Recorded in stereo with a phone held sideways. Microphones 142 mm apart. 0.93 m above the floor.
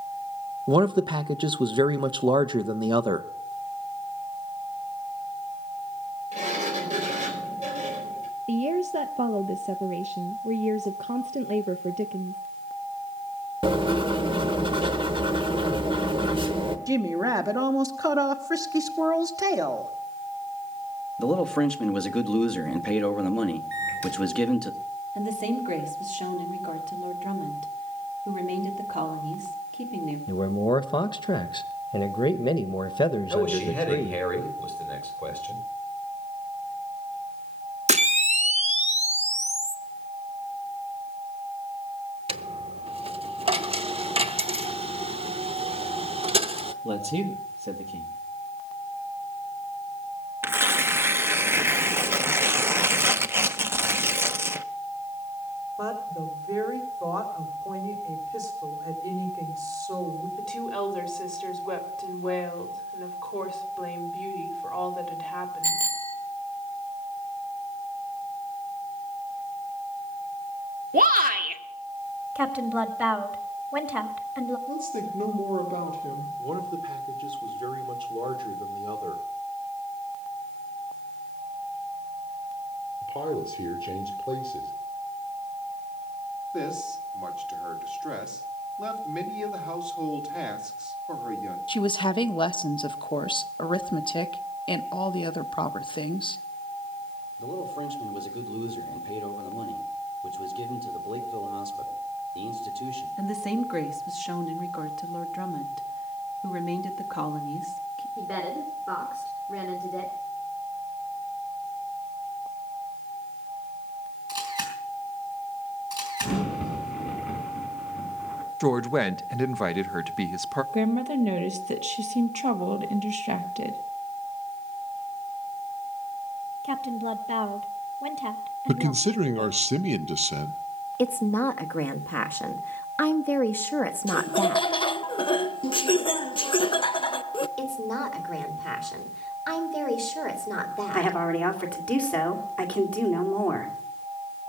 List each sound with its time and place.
0.7 s a man speaking: 35° right (ahead or behind), 0.6 m
6.3 s a sliding door: 55° right (ahead or behind), 4.5 m
8.5 s a woman speaking: 50° right (ahead or behind), 0.6 m
13.6 s writing: 35° right (ahead or behind), 1.2 m
16.9 s a woman speaking: 25° right (ahead or behind), 1.2 m
21.2 s a man speaking: 5° left (ahead or behind), 1.1 m
23.7 s a microwave: 10° left (ahead or behind), 5 m
25.1 s a woman speaking: 55° right (ahead or behind), 2.5 m
30.3 s a man speaking: 30° left (ahead or behind), 0.8 m
33.3 s a man speaking: 10° left (ahead or behind), 3.5 m
37.9 s a camera shutter: 50° right (ahead or behind), 1.0 m
42.3 s a dropped coin: 40° right (ahead or behind), 0.6 m
46.8 s a man speaking: 45° right (ahead or behind), 1.5 m
50.4 s tearing paper: 15° right (ahead or behind), 0.6 m
55.8 s a woman speaking: 25° right (ahead or behind), 3 m
60.4 s a woman speaking: 5° left (ahead or behind), 3.5 m
65.6 s a bicycle bell: 75° right (ahead or behind), 2.5 m
70.9 s a shout: 75° right (ahead or behind), 1.9 m
72.3 s a woman speaking: 10° right (ahead or behind), 2.0 m
74.7 s a woman speaking: 70° right (ahead or behind), 2.5 m
76.4 s a man speaking: 35° right (ahead or behind), 2.5 m
83.0 s a man speaking: 30° left (ahead or behind), 3.5 m
86.5 s a man speaking: 5° right (ahead or behind), 2.5 m
91.7 s a woman speaking: 35° left (ahead or behind), 0.7 m
97.4 s a man speaking: 40° right (ahead or behind), 2.5 m
103.2 s a woman speaking: centre (ahead or behind), 1.4 m
108.2 s a woman speaking: 10° right (ahead or behind), 3 m
114.3 s a camera shutter: 30° right (ahead or behind), 3.5 m
116.2 s a crack: 5° right (ahead or behind), 4 m
118.6 s a woman speaking: centre (ahead or behind), 0.5 m
120.7 s a woman speaking: 50° right (ahead or behind), 1.4 m
126.6 s a woman speaking: 50° right (ahead or behind), 1.1 m
128.7 s a man speaking: 50° right (ahead or behind), 0.5 m
131.0 s a woman speaking: 15° left (ahead or behind), 0.9 m
134.1 s laughter: 35° left (ahead or behind), 0.5 m
137.6 s a woman speaking: centre (ahead or behind), 3 m
140.9 s a woman speaking: 10° left (ahead or behind), 2.5 m